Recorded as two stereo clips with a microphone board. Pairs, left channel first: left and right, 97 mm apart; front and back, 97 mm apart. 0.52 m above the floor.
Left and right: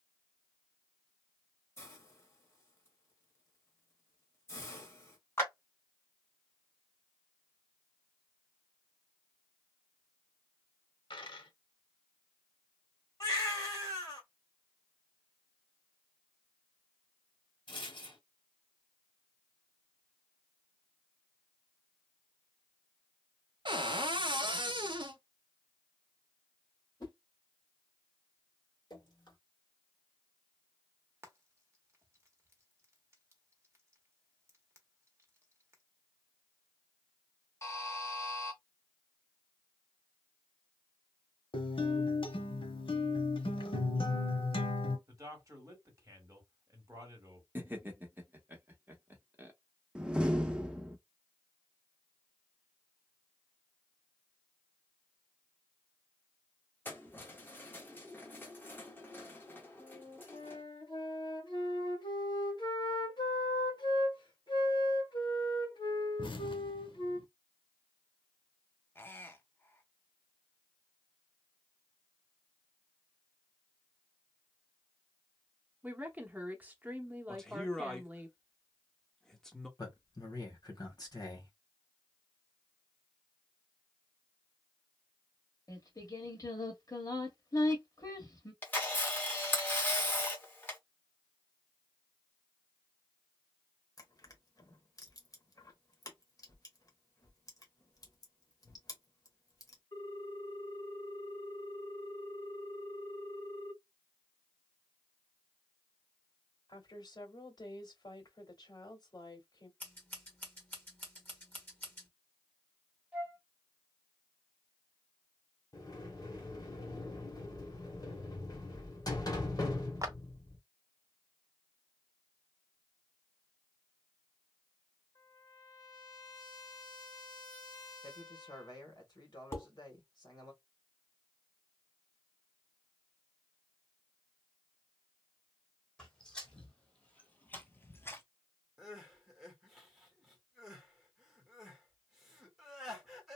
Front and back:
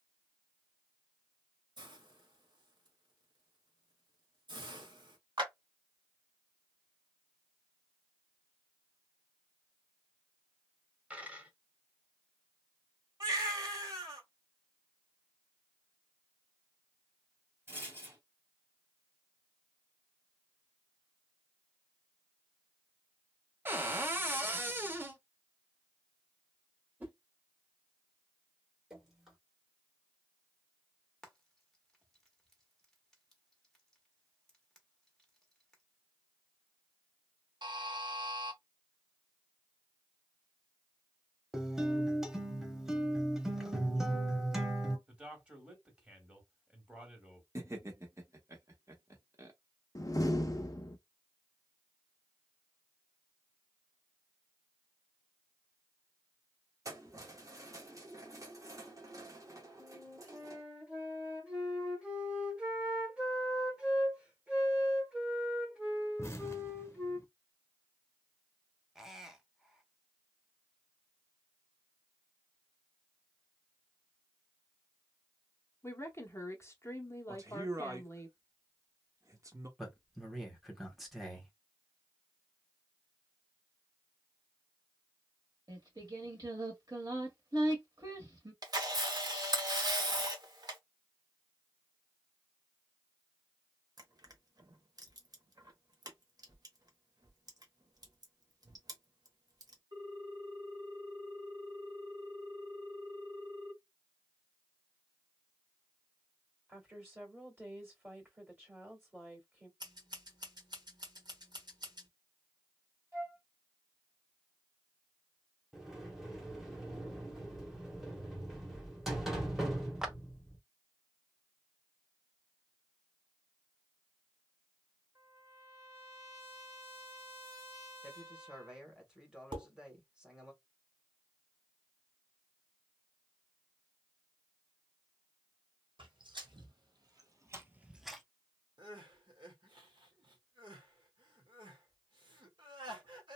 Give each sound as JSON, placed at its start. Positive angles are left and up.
{"t": 1.8, "sound": "a hiss", "azimuth_deg": 145, "distance_m": 0.9}
{"t": 5.4, "sound": "a clap", "azimuth_deg": 150, "distance_m": 1.9}
{"t": 11.1, "sound": "a dropped coin", "azimuth_deg": 105, "distance_m": 1.0}
{"t": 13.2, "sound": "a baby crying", "azimuth_deg": 140, "distance_m": 1.7}
{"t": 17.7, "sound": "a rattle", "azimuth_deg": 115, "distance_m": 1.8}
{"t": 23.6, "sound": "a cupboard door", "azimuth_deg": -115, "distance_m": 0.5}
{"t": 27.0, "sound": "a whoosh", "azimuth_deg": 115, "distance_m": 1.8}
{"t": 28.9, "sound": "dripping", "azimuth_deg": 95, "distance_m": 2.0}
{"t": 31.2, "sound": "frying", "azimuth_deg": -80, "distance_m": 1.0}
{"t": 37.6, "sound": "a buzzer", "azimuth_deg": 145, "distance_m": 0.7}
{"t": 41.5, "sound": "a guitar", "azimuth_deg": 95, "distance_m": 0.7}
{"t": 45.1, "sound": "a man speaking", "azimuth_deg": -110, "distance_m": 1.4}
{"t": 47.5, "sound": "laughter", "azimuth_deg": -145, "distance_m": 0.9}
{"t": 50.0, "sound": "a door slam", "azimuth_deg": -15, "distance_m": 0.5}
{"t": 56.9, "sound": "keys jangling", "azimuth_deg": 150, "distance_m": 0.8}
{"t": 59.8, "sound": "a flute", "azimuth_deg": 100, "distance_m": 1.3}
{"t": 66.2, "sound": "an explosion", "azimuth_deg": 65, "distance_m": 0.5}
{"t": 69.0, "sound": "a squeak", "azimuth_deg": 100, "distance_m": 0.6}
{"t": 75.8, "sound": "a woman speaking", "azimuth_deg": -35, "distance_m": 0.7}
{"t": 77.3, "sound": "a man speaking", "azimuth_deg": 170, "distance_m": 0.8}
{"t": 79.8, "sound": "a man speaking", "azimuth_deg": 90, "distance_m": 1.3}
{"t": 85.7, "sound": "singing", "azimuth_deg": 135, "distance_m": 1.4}
{"t": 88.6, "sound": "a camera shutter", "azimuth_deg": 155, "distance_m": 1.1}
{"t": 94.0, "sound": "crushing", "azimuth_deg": 135, "distance_m": 0.8}
{"t": 99.9, "sound": "a ringtone", "azimuth_deg": 140, "distance_m": 1.6}
{"t": 106.7, "sound": "a woman speaking", "azimuth_deg": 120, "distance_m": 1.8}
{"t": 109.8, "sound": "scissors", "azimuth_deg": 155, "distance_m": 1.4}
{"t": 113.1, "sound": "a flute", "azimuth_deg": -150, "distance_m": 1.5}
{"t": 115.7, "sound": "a sliding door", "azimuth_deg": 95, "distance_m": 1.1}
{"t": 120.0, "sound": "a clap", "azimuth_deg": -100, "distance_m": 0.5}
{"t": 125.2, "sound": "a trumpet", "azimuth_deg": 125, "distance_m": 1.4}
{"t": 128.0, "sound": "a man speaking", "azimuth_deg": 100, "distance_m": 1.4}
{"t": 129.5, "sound": "dishes clattering", "azimuth_deg": 145, "distance_m": 2.0}
{"t": 136.0, "sound": "footsteps", "azimuth_deg": 170, "distance_m": 1.2}
{"t": 138.8, "sound": "crying", "azimuth_deg": -175, "distance_m": 1.0}